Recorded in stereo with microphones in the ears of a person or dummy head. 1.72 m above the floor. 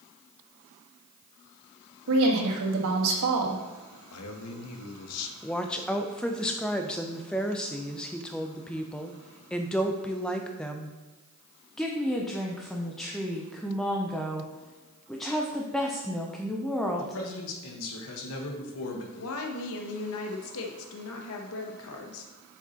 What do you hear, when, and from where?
2.1 s a woman speaking: 75° right (ahead or behind), 1.4 m
4.1 s a man speaking: 85° left, 1.0 m
5.4 s a woman speaking: 5° left (ahead or behind), 0.6 m
11.8 s a woman speaking: 5° left (ahead or behind), 0.6 m
17.0 s a man speaking: 70° left (ahead or behind), 1.3 m
19.1 s a woman speaking: 75° left (ahead or behind), 0.8 m